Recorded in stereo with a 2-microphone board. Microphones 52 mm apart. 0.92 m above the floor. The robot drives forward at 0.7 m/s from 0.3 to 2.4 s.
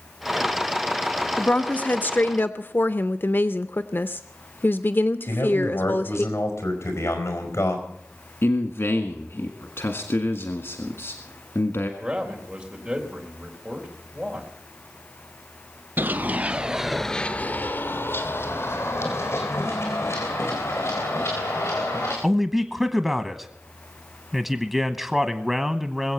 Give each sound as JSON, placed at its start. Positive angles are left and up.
{"t": 1.4, "sound": "a woman speaking", "side_deg": 25, "distance_m": 1.0}
{"t": 5.3, "sound": "a man speaking", "side_deg": 70, "distance_m": 4.5}
{"t": 8.4, "sound": "a man speaking", "side_deg": 60, "distance_m": 1.6}
{"t": 12.0, "sound": "a man speaking", "side_deg": -25, "distance_m": 3.5}
{"t": 16.0, "sound": "running footsteps", "side_deg": -50, "distance_m": 1.6}
{"t": 22.2, "sound": "a man speaking", "side_deg": -5, "distance_m": 1.0}